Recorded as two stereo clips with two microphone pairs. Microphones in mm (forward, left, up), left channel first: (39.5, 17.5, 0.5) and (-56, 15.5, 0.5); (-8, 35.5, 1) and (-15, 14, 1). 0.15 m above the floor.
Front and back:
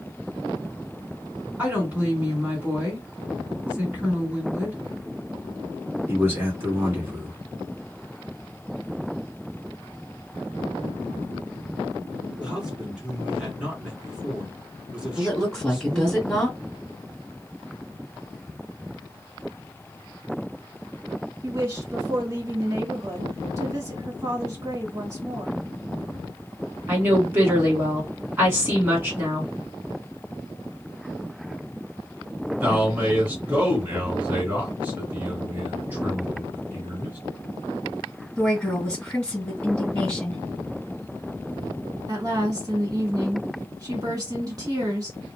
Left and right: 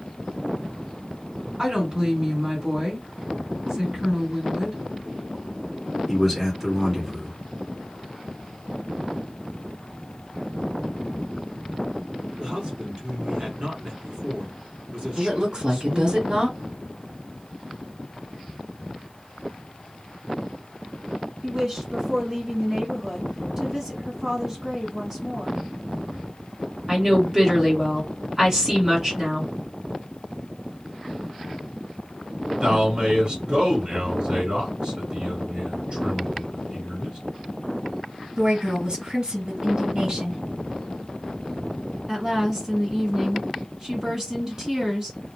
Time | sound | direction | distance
1.6 | a woman speaking | 125° right | 1.9 m
6.1 | a man speaking | 170° left | 1.5 m
12.4 | a man speaking | 100° right | 1.8 m
15.2 | a woman speaking | 80° right | 2 m
21.4 | a woman speaking | 160° right | 1.7 m
26.9 | a woman speaking | 150° right | 1.3 m
32.6 | a man speaking | 115° right | 2.5 m
38.4 | a woman speaking | 75° right | 2.0 m
42.1 | a woman speaking | 170° right | 1.6 m